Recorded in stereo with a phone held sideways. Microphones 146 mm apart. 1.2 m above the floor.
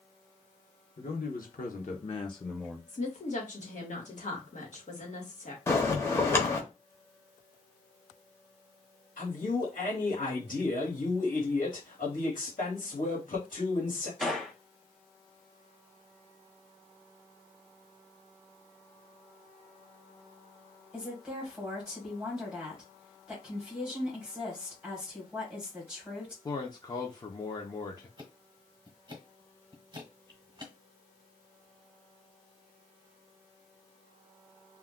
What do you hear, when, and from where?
1.0 s a man speaking: 80° left, 1.0 m; by 2.8 s 5° right (ahead or behind), 0.5 m
2.9 s a woman speaking: 55° left (ahead or behind), 1.2 m
5.7 s a bell: 20° left (ahead or behind), 0.7 m
9.2 s a man speaking: 55° left (ahead or behind), 1.3 m
14.2 s a gunshot: centre (ahead or behind), 0.7 m
20.9 s a woman speaking: 10° right (ahead or behind), 1.2 m
26.4 s a man speaking: 30° left (ahead or behind), 0.5 m
28.2 s ticking: 30° right (ahead or behind), 1.1 m